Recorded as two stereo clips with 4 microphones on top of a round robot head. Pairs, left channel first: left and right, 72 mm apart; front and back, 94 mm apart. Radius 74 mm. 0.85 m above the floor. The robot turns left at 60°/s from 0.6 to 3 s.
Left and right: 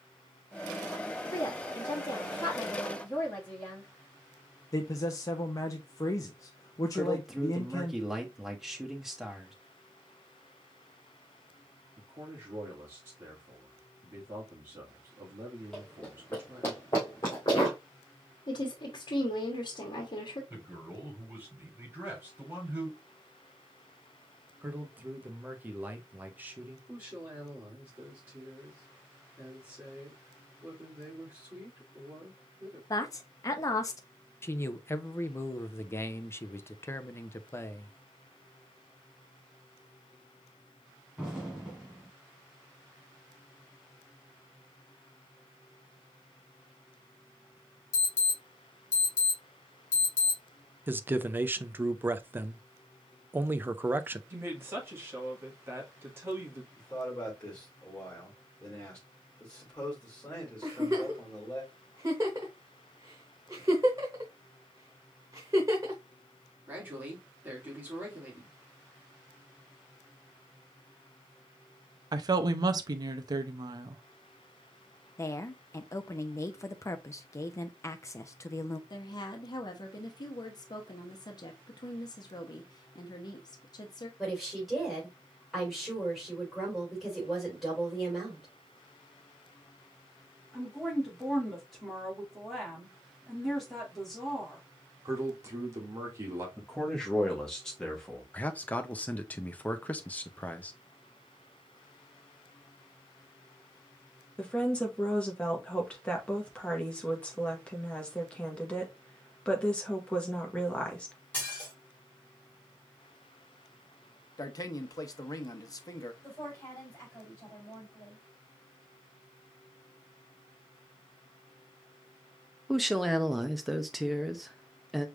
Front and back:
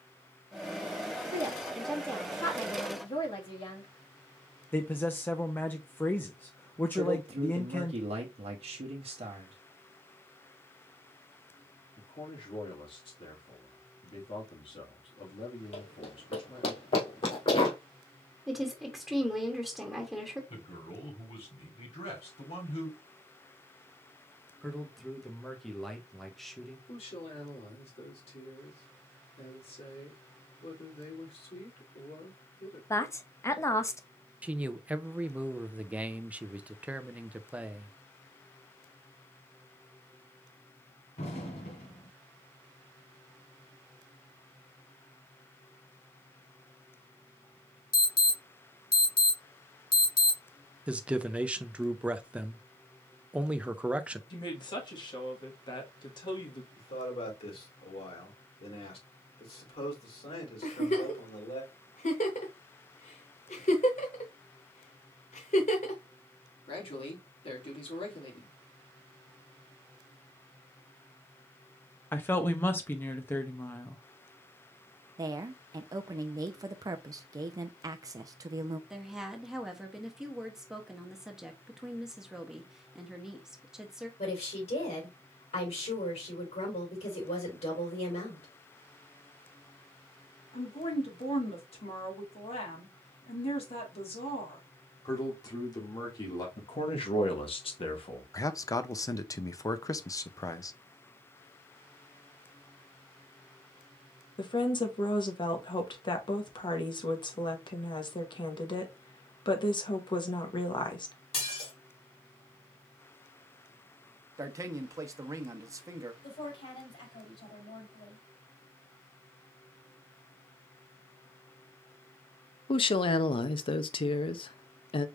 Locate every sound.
1.3 s a woman speaking: 120° left, 1.8 m; by 3.9 s 20° left, 1.8 m
4.7 s a man speaking: 65° left, 0.6 m
6.9 s a man speaking: 175° right, 0.8 m
12.0 s a man speaking: 30° right, 1.9 m
15.7 s running footsteps: 5° left, 1.8 m; by 17.8 s 30° left, 2.5 m
18.5 s a woman speaking: 90° left, 1.1 m
20.5 s a man speaking: 25° right, 3.5 m
24.6 s a man speaking: 85° right, 0.8 m
26.9 s a woman speaking: 20° right, 2.5 m
32.9 s a man speaking: 55° left, 0.9 m
34.4 s a man speaking: 115° left, 0.6 m
41.2 s an explosion: 5° right, 1.3 m
47.9 s an alarm: 30° left, 3 m
50.9 s a man speaking: 115° right, 0.5 m
54.3 s a woman speaking: 35° right, 1.4 m
56.8 s a man speaking: 15° left, 2.5 m
60.6 s a giggle: 25° right, 0.9 m
66.7 s a man speaking: 25° right, 2 m
72.1 s a woman speaking: 70° right, 0.7 m
75.2 s a woman speaking: 130° left, 0.5 m
78.9 s a woman speaking: 95° left, 0.9 m
84.2 s a woman speaking: straight ahead, 3 m
90.5 s a woman speaking: straight ahead, 2 m
95.0 s a man speaking: 50° right, 1.8 m
96.6 s a man speaking: 10° left, 1.2 m
98.3 s a man speaking: 30° left, 0.6 m
104.4 s a woman speaking: 15° left, 1.1 m
111.3 s dishes clattering: 15° left, 2.5 m
114.4 s a man speaking: 125° left, 1.0 m
116.2 s a woman speaking: 20° left, 3.5 m
122.7 s a woman speaking: straight ahead, 0.6 m